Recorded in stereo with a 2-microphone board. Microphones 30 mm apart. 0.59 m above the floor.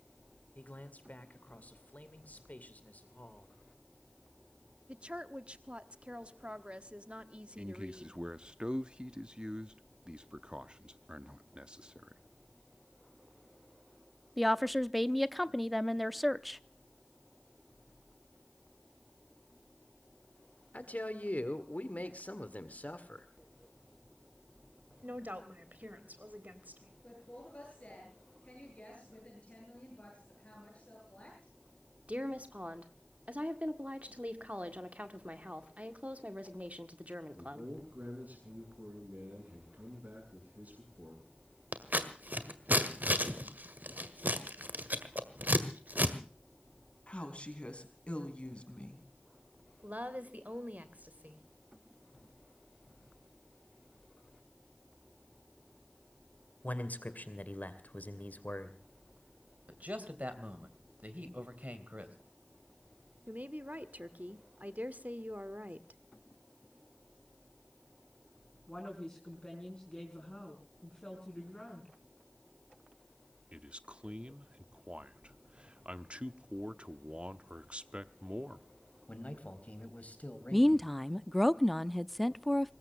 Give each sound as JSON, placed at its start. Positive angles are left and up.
{"t": 0.6, "sound": "a man speaking", "side_deg": 60, "distance_m": 2.5}
{"t": 4.9, "sound": "a woman speaking", "side_deg": -35, "distance_m": 1.2}
{"t": 7.6, "sound": "a man speaking", "side_deg": -30, "distance_m": 0.6}
{"t": 14.4, "sound": "a woman speaking", "side_deg": 0, "distance_m": 0.6}
{"t": 20.7, "sound": "a woman speaking", "side_deg": 60, "distance_m": 1.8}
{"t": 25.0, "sound": "a woman speaking", "side_deg": -65, "distance_m": 3.5}
{"t": 27.0, "sound": "a woman speaking", "side_deg": 40, "distance_m": 10.0}
{"t": 32.1, "sound": "a woman speaking", "side_deg": -50, "distance_m": 1.8}
{"t": 37.3, "sound": "a man speaking", "side_deg": -60, "distance_m": 7.5}
{"t": 41.7, "sound": "scissors", "side_deg": -70, "distance_m": 1.8}
{"t": 47.1, "sound": "a woman speaking", "side_deg": 40, "distance_m": 4.5}
{"t": 49.8, "sound": "a woman speaking", "side_deg": -60, "distance_m": 2.5}
{"t": 56.6, "sound": "a man speaking", "side_deg": 65, "distance_m": 2.0}
{"t": 59.7, "sound": "a man speaking", "side_deg": -55, "distance_m": 3.0}
{"t": 63.3, "sound": "a woman speaking", "side_deg": -60, "distance_m": 1.3}
{"t": 68.7, "sound": "a woman speaking", "side_deg": 25, "distance_m": 5.5}
{"t": 73.5, "sound": "a man speaking", "side_deg": -40, "distance_m": 1.0}
{"t": 79.1, "sound": "a man speaking", "side_deg": 50, "distance_m": 4.0}
{"t": 80.5, "sound": "a woman speaking", "side_deg": 5, "distance_m": 0.6}